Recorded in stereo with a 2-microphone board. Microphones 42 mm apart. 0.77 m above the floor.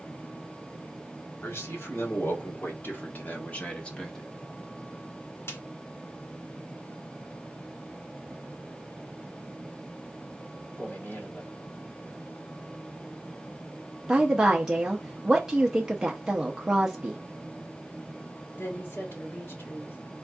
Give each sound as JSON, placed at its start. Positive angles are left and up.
{"t": 1.4, "sound": "a man speaking", "side_deg": 75, "distance_m": 2.0}
{"t": 5.5, "sound": "a snare drum", "side_deg": 80, "distance_m": 1.7}
{"t": 10.8, "sound": "a man speaking", "side_deg": 50, "distance_m": 1.8}
{"t": 14.1, "sound": "a woman speaking", "side_deg": -15, "distance_m": 0.6}
{"t": 18.6, "sound": "a woman speaking", "side_deg": 60, "distance_m": 1.8}